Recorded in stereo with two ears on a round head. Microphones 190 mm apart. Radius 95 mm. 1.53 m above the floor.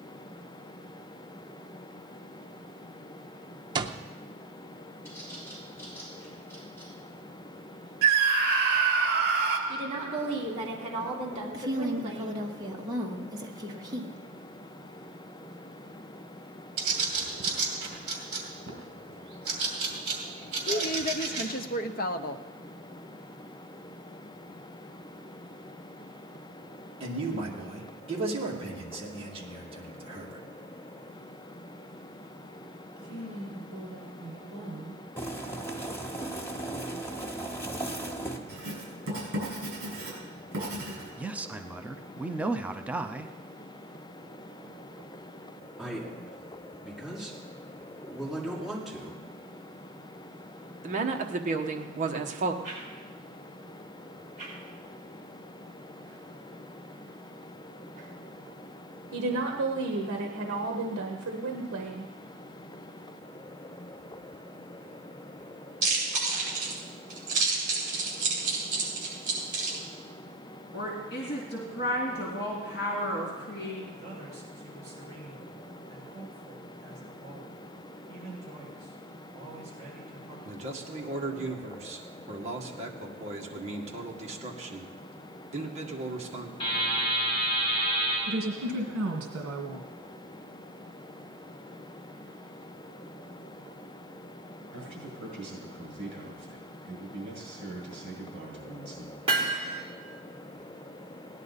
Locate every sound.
3.8 s an alarm clock: 20° right (ahead or behind), 0.6 m
5.0 s a bird: 10° left (ahead or behind), 6 m
8.0 s a scream: 45° right (ahead or behind), 3 m
9.7 s a woman speaking: 30° right (ahead or behind), 2.5 m
11.5 s a woman speaking: 20° right (ahead or behind), 1.7 m
16.8 s a bird: 55° right (ahead or behind), 3 m
20.7 s a woman speaking: 45° left (ahead or behind), 0.8 m
27.0 s a man speaking: 25° right (ahead or behind), 2.5 m
33.0 s a woman speaking: 60° right (ahead or behind), 5 m
35.2 s boiling: 10° left (ahead or behind), 1.1 m
38.5 s writing: 50° right (ahead or behind), 6 m
41.2 s a man speaking: 5° right (ahead or behind), 0.7 m
45.8 s a man speaking: centre (ahead or behind), 4 m
50.8 s a woman speaking: 35° right (ahead or behind), 1.1 m
52.6 s a whoosh: 35° right (ahead or behind), 5.5 m
59.1 s a woman speaking: 60° right (ahead or behind), 1.4 m
65.8 s chewing: 40° right (ahead or behind), 8 m
70.7 s a woman speaking: 50° left (ahead or behind), 2.5 m
73.9 s a man speaking: 35° right (ahead or behind), 6.5 m
80.5 s a man speaking: 30° right (ahead or behind), 1.8 m
86.6 s a buzzer: 25° left (ahead or behind), 7.5 m
88.3 s a woman speaking: 70° right (ahead or behind), 1.9 m
94.7 s a man speaking: 55° right (ahead or behind), 7 m
99.3 s hammering: 25° right (ahead or behind), 3.5 m